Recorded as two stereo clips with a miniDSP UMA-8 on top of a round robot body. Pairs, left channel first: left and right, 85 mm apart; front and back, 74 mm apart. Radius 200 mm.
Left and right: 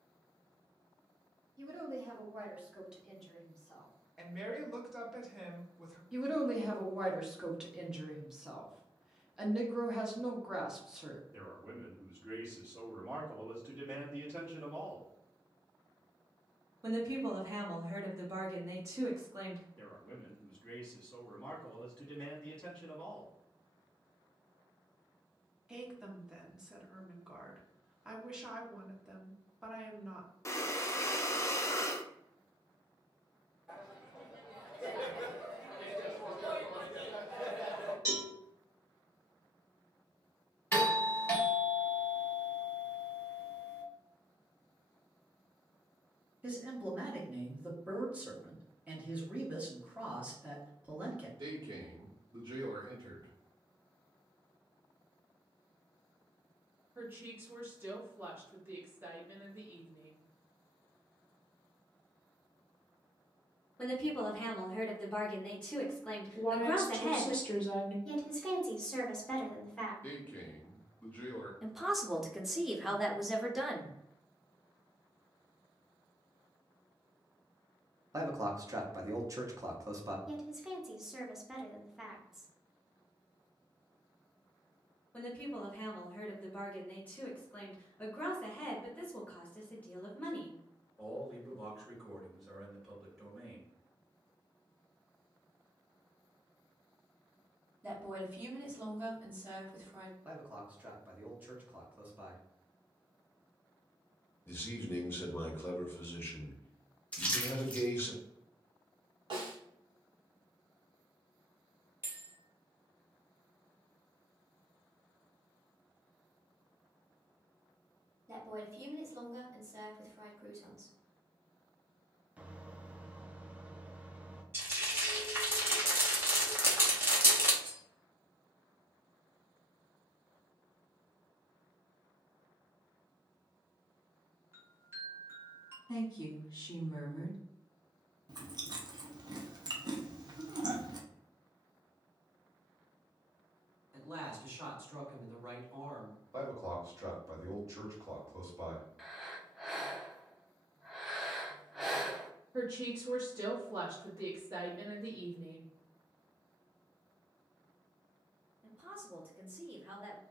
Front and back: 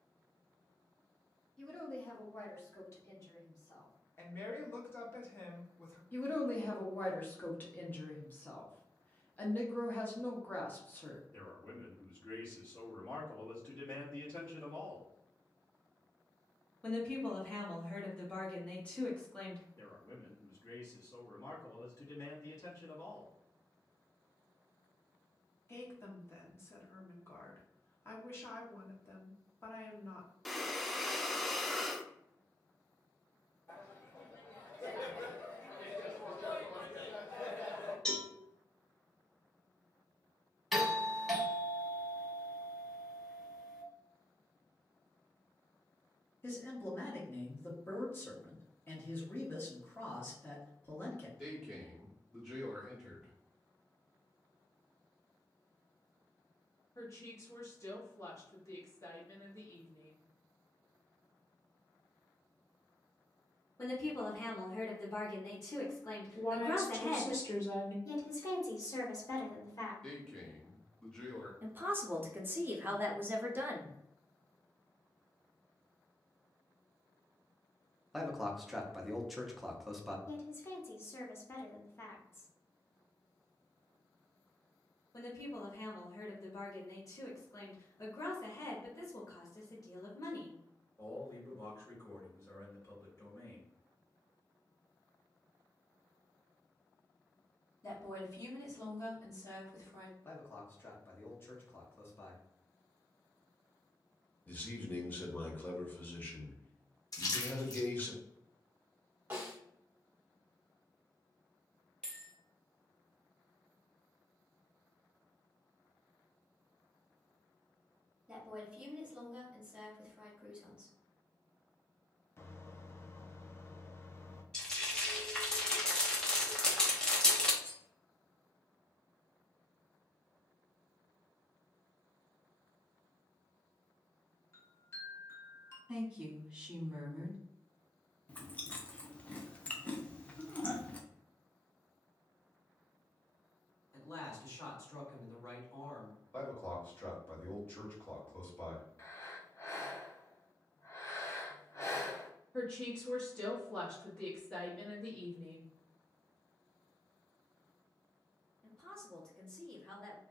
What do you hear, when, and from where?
1.6 s a woman speaking: 80° right, 1.4 m; by 3.9 s 20° left, 1.7 m
4.2 s a woman speaking: 5° right, 1.2 m
6.1 s a woman speaking: 15° right, 0.9 m
11.3 s a man speaking: 50° right, 1.5 m
16.8 s a woman speaking: 65° right, 1.1 m
19.8 s a man speaking: 20° left, 1.9 m
25.7 s a woman speaking: 15° right, 1.1 m
30.4 s breathing: 90° left, 0.6 m
33.7 s laughter: 15° right, 1.6 m
38.0 s a cowbell: 75° right, 1.8 m
40.7 s a doorbell: 95° left, 1.3 m
46.4 s a man speaking: 30° right, 1.4 m
51.4 s a man speaking: 95° right, 1.3 m
57.0 s a woman speaking: 35° right, 1.4 m
63.8 s a woman speaking: 15° left, 1.1 m
66.3 s a woman speaking: 20° left, 1.1 m
68.0 s a woman speaking: 10° left, 1.4 m
70.0 s a man speaking: 60° left, 1.0 m
71.6 s a woman speaking: 175° right, 0.9 m
78.1 s a man speaking: 90° right, 0.9 m
80.3 s a woman speaking: 10° right, 1.0 m
85.1 s a woman speaking: 20° left, 1.1 m
91.0 s a man speaking: 10° right, 1.8 m
97.8 s a woman speaking: 25° right, 1.8 m
100.2 s a man speaking: 35° right, 1.2 m
104.5 s a man speaking: 45° left, 0.9 m
107.1 s a splash: 15° left, 1.0 m
109.3 s a snare drum: 115° right, 1.2 m
112.0 s a bell: 70° right, 1.0 m
118.3 s a woman speaking: 110° right, 1.6 m
122.4 s a microwave: 25° right, 0.6 m
124.5 s frying: 65° right, 1.1 m
127.6 s cutlery clinking: 45° right, 1.7 m
134.5 s a chime: 40° right, 1.1 m
135.9 s a woman speaking: 115° left, 0.9 m
138.3 s chewing: 65° right, 0.7 m
143.9 s a man speaking: 35° right, 1.8 m
146.3 s a man speaking: 55° right, 1.7 m
149.0 s breathing: 5° right, 0.8 m
152.5 s a woman speaking: 70° right, 1.3 m
158.6 s a woman speaking: 65° right, 1.2 m